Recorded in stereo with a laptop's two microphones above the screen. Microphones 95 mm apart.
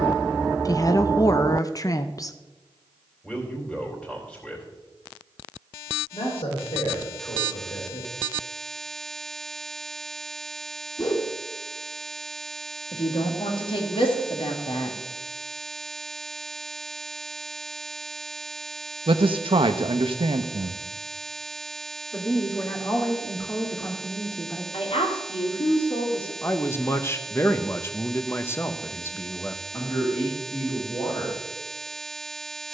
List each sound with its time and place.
0.7 s a woman speaking: 40° left (ahead or behind), 0.5 m
3.2 s a man speaking: 5° left (ahead or behind), 3 m
6.1 s a man speaking: 85° left, 3.5 m
11.0 s a whoosh: 40° left (ahead or behind), 0.8 m
12.9 s a woman speaking: 60° left (ahead or behind), 2 m
19.1 s a man speaking: 65° right (ahead or behind), 0.7 m
22.1 s a woman speaking: 30° left (ahead or behind), 2.5 m
24.7 s a woman speaking: 80° left, 2.5 m
26.4 s a man speaking: 25° left (ahead or behind), 0.9 m
29.7 s a man speaking: 45° left (ahead or behind), 2 m